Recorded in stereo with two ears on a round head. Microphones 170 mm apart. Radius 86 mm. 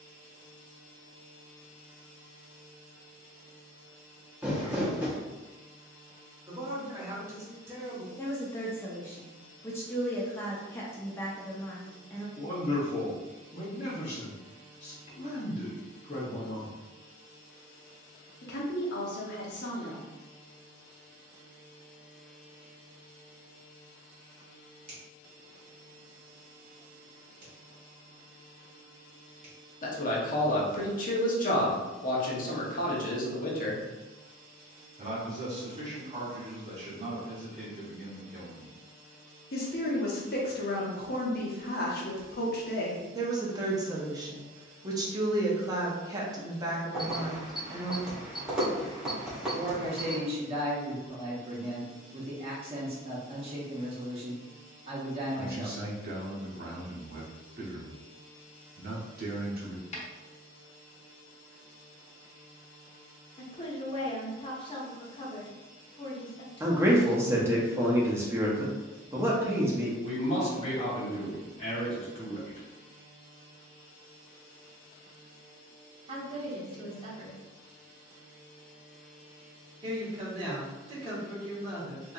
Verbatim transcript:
There was a third solution, which Julia Cloud kept in the back of her mind, and Wonderful! Magnificent! Splendid! Cried my aunt. The company also had a sawmill. That's what I'd call a pretty cheerless job, watching summer cottages in the winter. And I possess sufficient cartridges that should not have hesitated to begin the killing. His theory was fixed around a corned beef hash with poached egg. There was a third solution, which Julia Cloud kept in the back of her mind, and only... The more Mercedes should die, replied Bernard, with the accents of unshaken resolution. I would die myself. And she sank down on the ground and wept bitterly, not daring to... Re I put it away on the top shelf of a cupboard, for it is a... I'm grateful, said Dick, falling into the spirit of... But what pains me... We must be up and doing, ere it is too late. How good it is to have suffered. Here you come now, to comfort your mother.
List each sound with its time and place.
4.4 s crumpling: 10° right (ahead or behind), 0.9 m
6.5 s a man speaking: 15° right (ahead or behind), 1.2 m
8.2 s a woman speaking: 15° left (ahead or behind), 0.6 m
12.4 s a man speaking: 35° left (ahead or behind), 1.1 m
18.4 s a woman speaking: 60° left (ahead or behind), 0.9 m
24.9 s a finger snap: 50° right (ahead or behind), 2.0 m
29.8 s a man speaking: 45° left (ahead or behind), 1.0 m
35.0 s a man speaking: 40° right (ahead or behind), 1.5 m
39.5 s a woman speaking: 55° left (ahead or behind), 0.9 m
43.1 s a woman speaking: 20° right (ahead or behind), 0.8 m
46.9 s keys jangling: 5° right (ahead or behind), 1.6 m
49.4 s a man speaking: 30° right (ahead or behind), 0.9 m
55.4 s a man speaking: 55° right (ahead or behind), 1.2 m
59.9 s a snare drum: 35° left (ahead or behind), 0.8 m
63.4 s a woman speaking: 25° left (ahead or behind), 0.9 m
66.6 s a man speaking: 15° right (ahead or behind), 0.7 m
70.0 s a man speaking: 35° left (ahead or behind), 1.6 m
76.1 s a woman speaking: 30° right (ahead or behind), 1.9 m
79.8 s a man speaking: 30° right (ahead or behind), 1.8 m